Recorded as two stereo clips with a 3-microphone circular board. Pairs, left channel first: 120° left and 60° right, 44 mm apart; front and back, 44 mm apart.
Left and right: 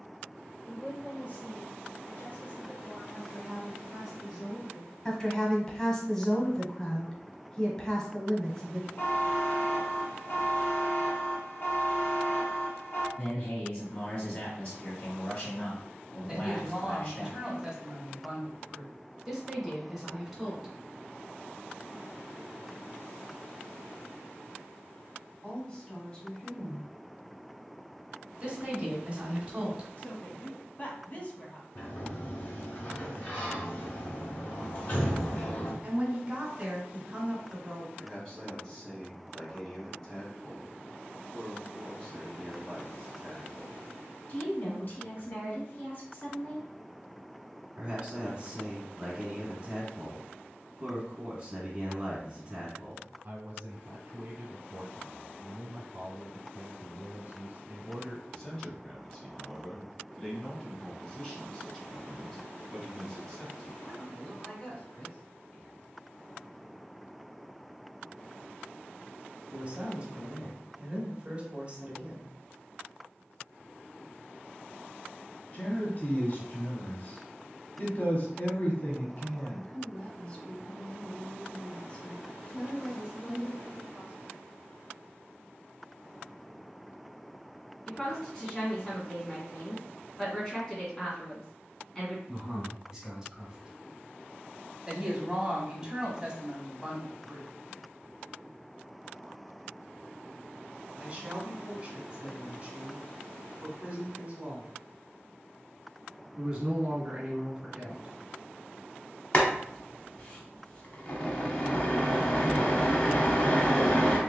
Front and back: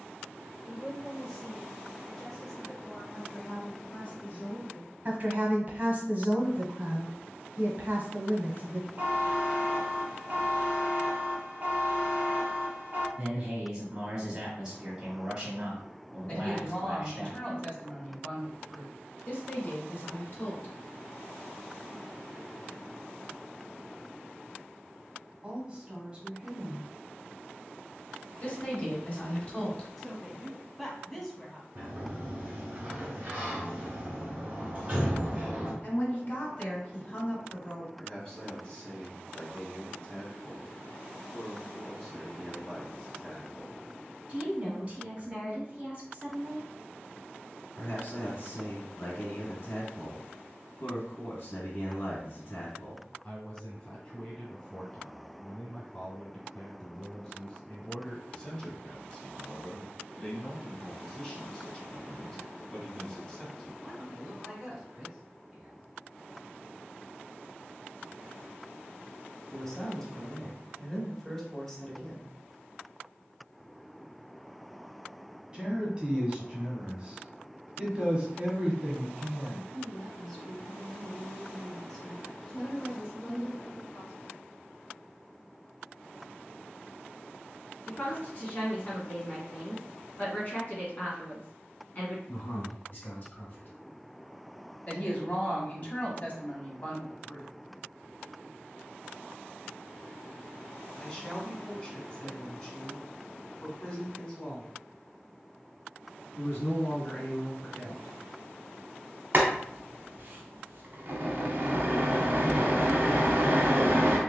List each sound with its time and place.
0.7 s a woman speaking: 90° left, 1.6 m
3.1 s a woman speaking: 45° left, 2.5 m
5.0 s a woman speaking: 175° right, 1.2 m
9.0 s a buzzer: 135° left, 1.3 m
13.2 s a man speaking: 120° left, 1.1 m
16.3 s a woman speaking: 5° right, 1.6 m
19.2 s a woman speaking: 30° left, 1.8 m
25.4 s a woman speaking: 150° left, 1.3 m
28.4 s a woman speaking: 20° right, 1.5 m
30.0 s a woman speaking: 85° left, 1.3 m
31.8 s a sliding door: 130° left, 2 m
35.8 s a woman speaking: 5° right, 1.5 m
38.0 s a man speaking: 60° left, 1.6 m
44.3 s a woman speaking: 130° left, 2.5 m
47.8 s a man speaking: 5° left, 1.8 m
53.2 s a man speaking: 55° right, 1.9 m
58.3 s a man speaking: 60° left, 1.2 m
63.8 s a man speaking: 105° left, 1.9 m
69.5 s a man speaking: 70° right, 1.1 m
75.5 s a man speaking: 125° left, 1.2 m
79.5 s a woman speaking: 75° left, 1.1 m
82.5 s a woman speaking: straight ahead, 1.7 m
87.9 s a woman speaking: 45° left, 1.9 m
92.3 s a man speaking: 15° left, 2 m
94.9 s a woman speaking: 5° left, 1.3 m
101.0 s a woman speaking: 40° right, 1.4 m
106.4 s a man speaking: 10° left, 1.7 m
109.3 s boiling: 160° left, 1.1 m